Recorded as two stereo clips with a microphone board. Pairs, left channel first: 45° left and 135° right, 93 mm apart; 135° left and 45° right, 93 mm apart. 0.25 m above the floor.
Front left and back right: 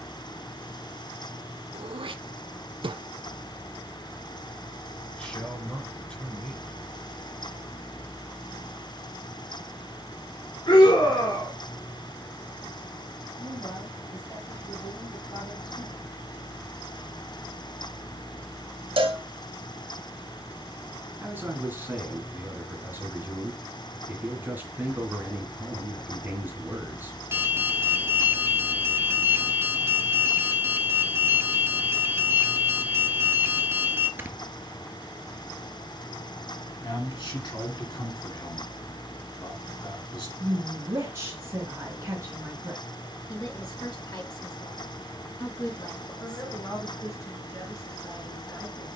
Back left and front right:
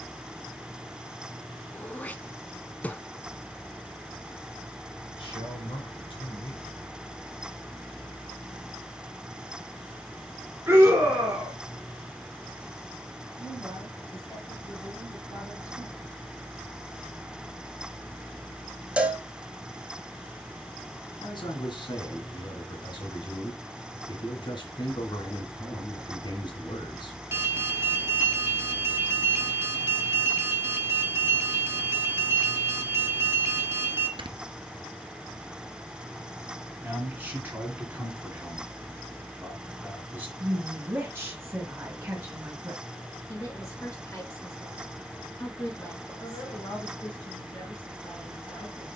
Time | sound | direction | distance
1.7 | throat clearing | 155° right | 0.5 m
5.1 | a man speaking | 120° left | 3.5 m
10.7 | a scream | 15° left | 3 m
13.4 | a woman speaking | 90° left | 4 m
19.0 | a cowbell | 125° right | 1.0 m
21.2 | a man speaking | 160° left | 2.5 m
27.3 | an alarm | 90° right | 0.9 m
34.2 | snoring | 70° right | 1.1 m
36.8 | a man speaking | 25° left | 3.5 m
40.4 | a woman speaking | 95° right | 1.5 m
43.3 | a woman speaking | 75° left | 4 m
46.2 | a woman speaking | 95° left | 4 m